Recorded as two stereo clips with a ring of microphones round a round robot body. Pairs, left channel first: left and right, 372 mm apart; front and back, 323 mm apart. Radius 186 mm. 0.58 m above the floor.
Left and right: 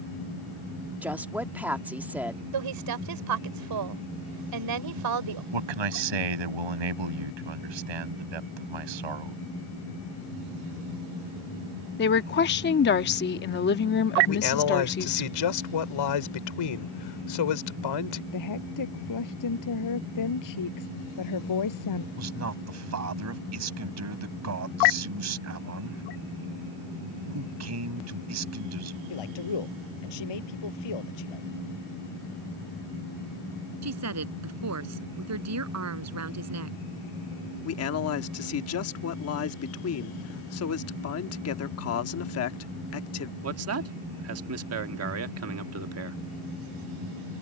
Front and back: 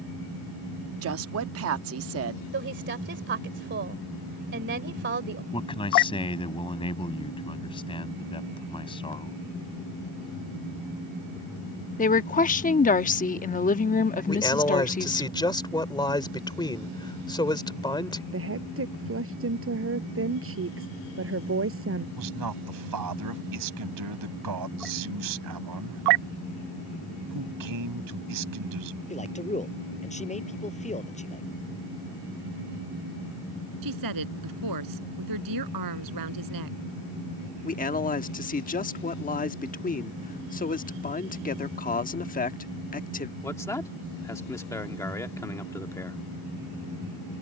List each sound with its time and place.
1.0 s a woman speaking: 175° right
2.5 s a woman speaking: 120° right
5.5 s a man speaking: 75° right
12.0 s a woman speaking: 50° left
14.3 s a man speaking: 75° left
18.3 s a woman speaking: 130° left
22.1 s a man speaking: 140° right
29.1 s a man speaking: 70° left
33.8 s a woman speaking: 140° right
37.6 s a man speaking: 55° left
43.4 s a man speaking: 75° right